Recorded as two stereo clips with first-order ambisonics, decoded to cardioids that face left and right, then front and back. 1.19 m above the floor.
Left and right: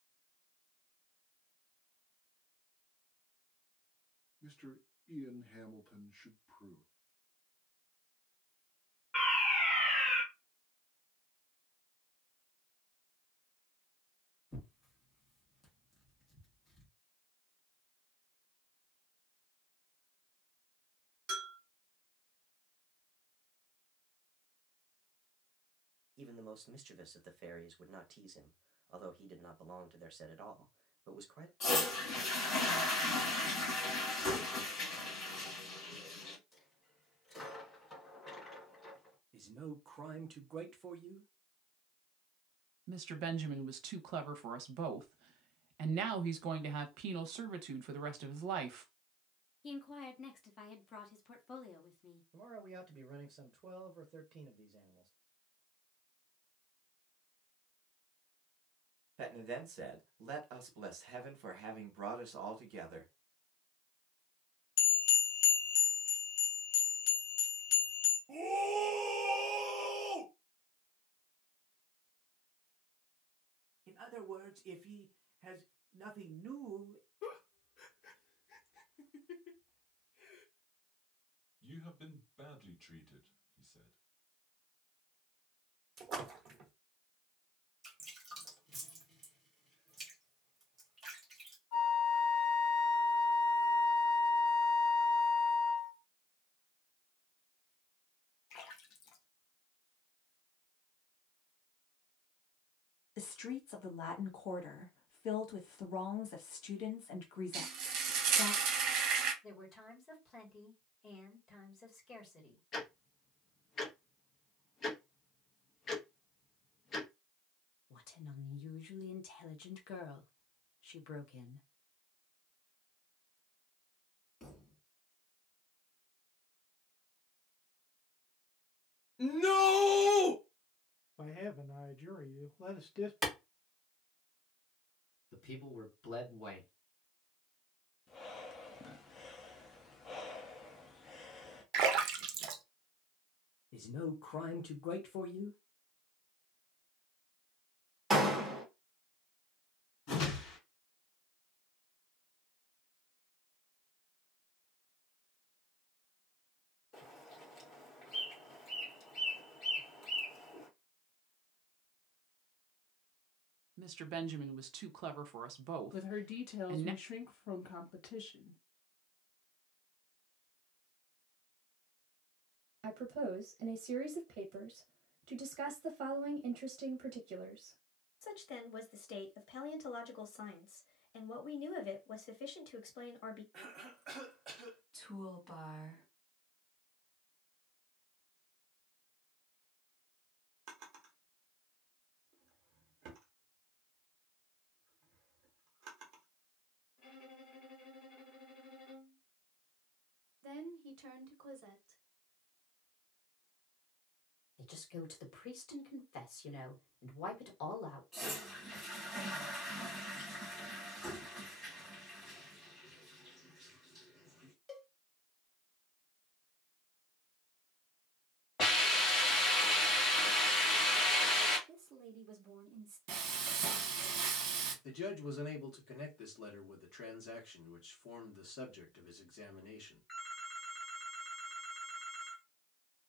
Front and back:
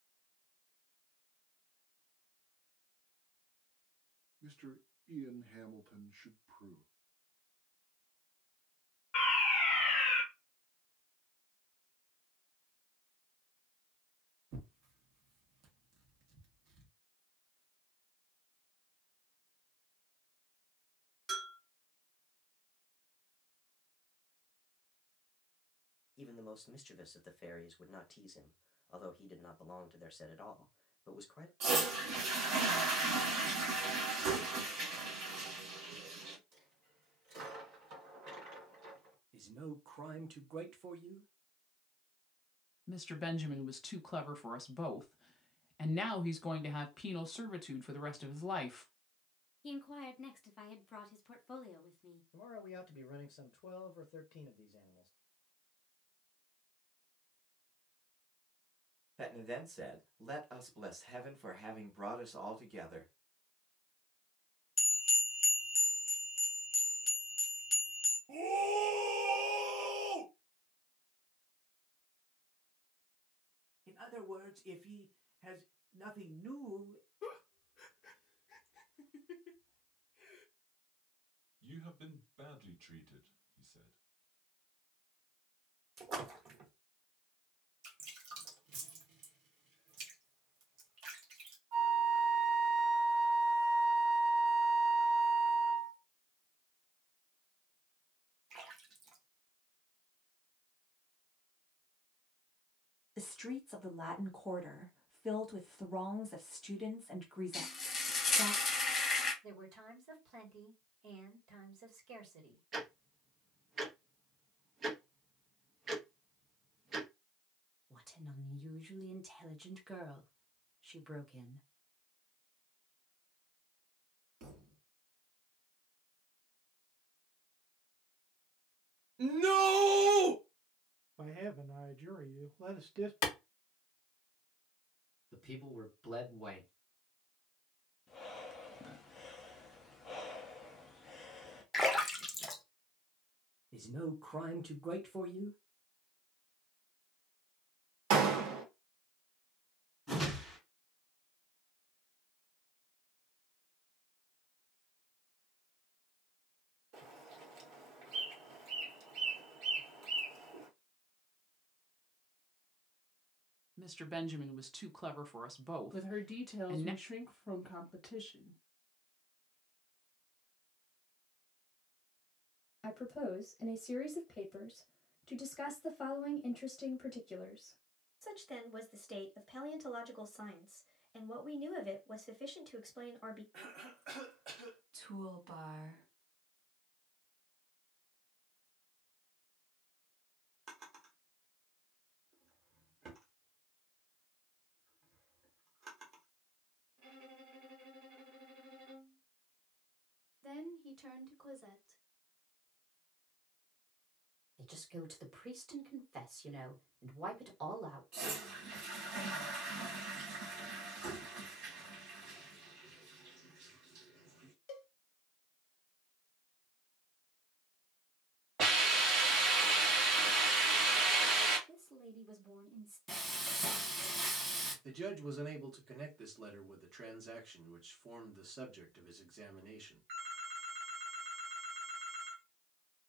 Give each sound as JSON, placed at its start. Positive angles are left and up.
{"t": 4.4, "sound": "a man speaking", "azimuth_deg": 165, "distance_m": 1.7}
{"t": 9.1, "sound": "a fire alarm", "azimuth_deg": 10, "distance_m": 1.0}
{"t": 14.5, "sound": "tearing paper", "azimuth_deg": 165, "distance_m": 0.9}
{"t": 21.3, "sound": "a bell", "azimuth_deg": -105, "distance_m": 1.2}
{"t": 26.2, "sound": "a man speaking", "azimuth_deg": -65, "distance_m": 0.7}
{"t": 31.6, "sound": "a toilet flushing", "azimuth_deg": 145, "distance_m": 1.6}
{"t": 36.5, "sound": "a dropped coin", "azimuth_deg": 165, "distance_m": 1.8}
{"t": 39.3, "sound": "a man speaking", "azimuth_deg": -145, "distance_m": 0.6}
{"t": 42.9, "sound": "a woman speaking", "azimuth_deg": -75, "distance_m": 0.7}
{"t": 49.6, "sound": "a woman speaking", "azimuth_deg": 50, "distance_m": 0.7}
{"t": 52.3, "sound": "a man speaking", "azimuth_deg": -30, "distance_m": 0.5}
{"t": 59.2, "sound": "a man speaking", "azimuth_deg": -110, "distance_m": 1.0}
{"t": 64.8, "sound": "a bell", "azimuth_deg": 75, "distance_m": 1.0}
{"t": 68.3, "sound": "a scream", "azimuth_deg": -160, "distance_m": 1.1}
{"t": 73.9, "sound": "a man speaking", "azimuth_deg": -110, "distance_m": 0.7}
{"t": 77.2, "sound": "a giggle", "azimuth_deg": 50, "distance_m": 0.7}
{"t": 81.6, "sound": "a man speaking", "azimuth_deg": 165, "distance_m": 1.7}
{"t": 86.0, "sound": "a splash", "azimuth_deg": -140, "distance_m": 1.0}
{"t": 87.8, "sound": "dripping", "azimuth_deg": -165, "distance_m": 1.1}
{"t": 91.7, "sound": "a flute", "azimuth_deg": 130, "distance_m": 0.8}
{"t": 98.5, "sound": "a splash", "azimuth_deg": 125, "distance_m": 0.7}
{"t": 103.2, "sound": "a woman speaking", "azimuth_deg": 90, "distance_m": 1.2}
{"t": 107.5, "sound": "frying", "azimuth_deg": -65, "distance_m": 0.7}
{"t": 109.4, "sound": "a woman speaking", "azimuth_deg": 155, "distance_m": 1.5}
{"t": 112.7, "sound": "ticking", "azimuth_deg": 135, "distance_m": 0.6}
{"t": 117.9, "sound": "a woman speaking", "azimuth_deg": 100, "distance_m": 0.8}
{"t": 124.4, "sound": "a thud", "azimuth_deg": 155, "distance_m": 1.5}
{"t": 129.2, "sound": "a shout", "azimuth_deg": 170, "distance_m": 1.2}
{"t": 131.2, "sound": "a man speaking", "azimuth_deg": 140, "distance_m": 0.9}
{"t": 133.2, "sound": "a clap", "azimuth_deg": 0, "distance_m": 0.8}
{"t": 135.3, "sound": "a man speaking", "azimuth_deg": 100, "distance_m": 1.7}
{"t": 138.1, "sound": "breathing", "azimuth_deg": 50, "distance_m": 0.5}
{"t": 141.7, "sound": "a splash", "azimuth_deg": -80, "distance_m": 0.5}
{"t": 143.7, "sound": "a man speaking", "azimuth_deg": 105, "distance_m": 0.6}
{"t": 148.1, "sound": "a door slam", "azimuth_deg": -170, "distance_m": 0.9}
{"t": 150.1, "sound": "a whoosh", "azimuth_deg": 95, "distance_m": 1.7}
{"t": 156.9, "sound": "a bird", "azimuth_deg": 150, "distance_m": 1.3}
{"t": 163.8, "sound": "a woman speaking", "azimuth_deg": -100, "distance_m": 0.5}
{"t": 165.9, "sound": "a woman speaking", "azimuth_deg": 85, "distance_m": 1.1}
{"t": 172.8, "sound": "a woman speaking", "azimuth_deg": -70, "distance_m": 0.6}
{"t": 178.2, "sound": "a woman speaking", "azimuth_deg": 95, "distance_m": 1.2}
{"t": 183.5, "sound": "a cough", "azimuth_deg": -145, "distance_m": 1.1}
{"t": 184.9, "sound": "a woman speaking", "azimuth_deg": 160, "distance_m": 1.8}
{"t": 190.7, "sound": "a drawer", "azimuth_deg": -120, "distance_m": 0.9}
{"t": 197.0, "sound": "a violin", "azimuth_deg": 145, "distance_m": 1.4}
{"t": 200.4, "sound": "a woman speaking", "azimuth_deg": -110, "distance_m": 0.9}
{"t": 204.6, "sound": "a woman speaking", "azimuth_deg": 115, "distance_m": 1.3}
{"t": 208.1, "sound": "a toilet flushing", "azimuth_deg": 180, "distance_m": 1.4}
{"t": 214.7, "sound": "a cowbell", "azimuth_deg": 5, "distance_m": 0.6}
{"t": 218.6, "sound": "a hiss", "azimuth_deg": 140, "distance_m": 1.7}
{"t": 221.7, "sound": "a woman speaking", "azimuth_deg": -115, "distance_m": 0.8}
{"t": 223.1, "sound": "frying", "azimuth_deg": -100, "distance_m": 1.0}
{"t": 224.8, "sound": "a man speaking", "azimuth_deg": 125, "distance_m": 1.2}
{"t": 230.1, "sound": "a phone ringing", "azimuth_deg": 180, "distance_m": 1.0}